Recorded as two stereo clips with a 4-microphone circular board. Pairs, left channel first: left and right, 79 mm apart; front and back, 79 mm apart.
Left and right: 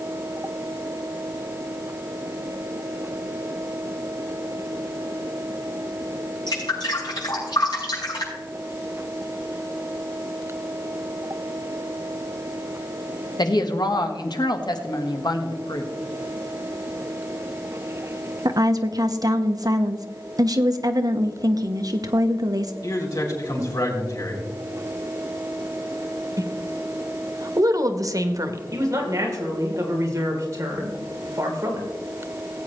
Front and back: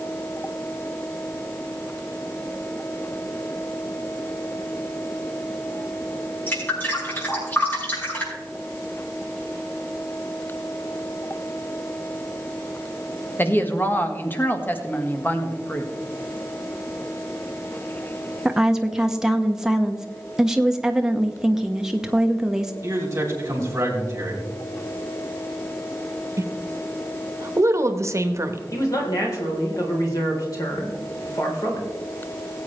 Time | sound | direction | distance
6.5 | dripping | 60° left | 6 m
13.4 | a woman speaking | 65° left | 1.3 m
18.4 | a woman speaking | 100° right | 0.9 m
22.8 | a man speaking | 125° left | 3.5 m
26.4 | a woman speaking | 130° right | 1.1 m
28.7 | a man speaking | 40° right | 3.5 m